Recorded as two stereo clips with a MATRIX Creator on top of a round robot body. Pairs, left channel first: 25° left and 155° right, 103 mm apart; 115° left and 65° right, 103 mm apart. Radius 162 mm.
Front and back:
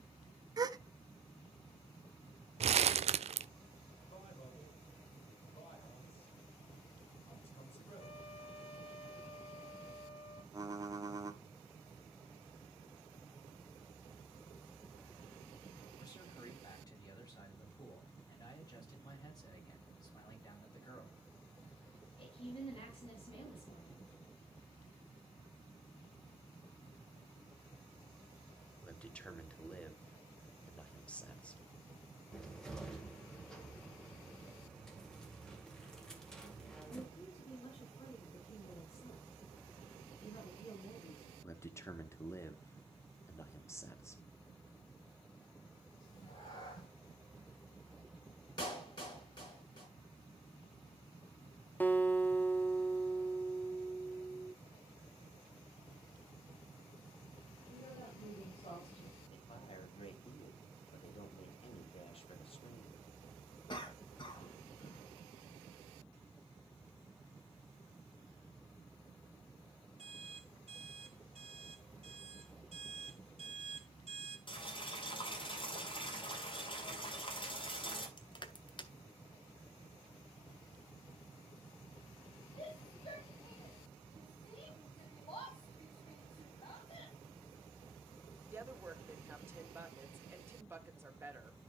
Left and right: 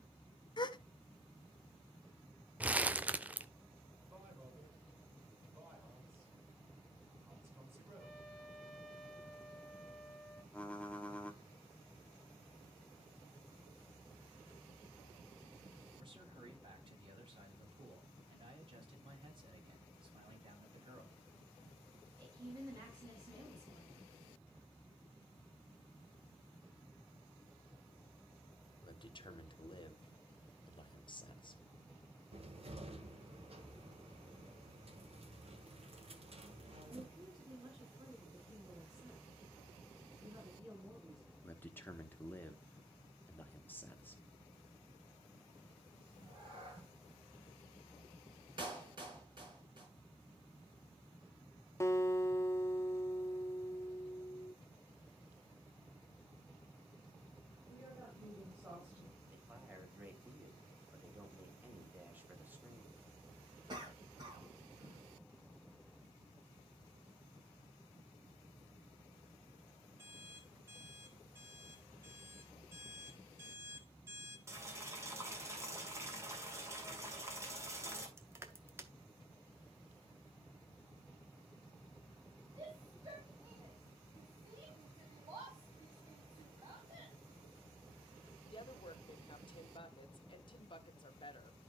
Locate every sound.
0.6 s a gasp: 155° left, 0.7 m
2.6 s crumpling: 145° right, 0.5 m
4.0 s a man speaking: straight ahead, 6 m
8.0 s a trumpet: 20° left, 2.5 m
10.5 s typing on a keyboard: 175° right, 1.3 m
16.0 s a man speaking: 30° right, 3.5 m
22.2 s a woman speaking: 15° right, 5.5 m
28.8 s a man speaking: 100° left, 1.7 m
32.3 s a cupboard door: 60° right, 2 m
36.9 s a woman speaking: 10° right, 6.5 m
41.4 s a man speaking: 60° left, 1.3 m
46.0 s a cat meowing: 25° right, 5.5 m
48.6 s a clap: 20° right, 7 m
51.8 s a guitar: 80° left, 1.0 m
57.7 s a woman speaking: straight ahead, 7 m
59.3 s a man speaking: 5° left, 2.5 m
63.7 s a cough: 20° right, 4 m
70.0 s an alarm clock: 135° right, 3 m
74.5 s boiling: 5° right, 3 m
78.2 s crushing: 5° right, 1.3 m
82.5 s a shout: 15° right, 3.5 m
88.5 s a woman speaking: 140° left, 1.5 m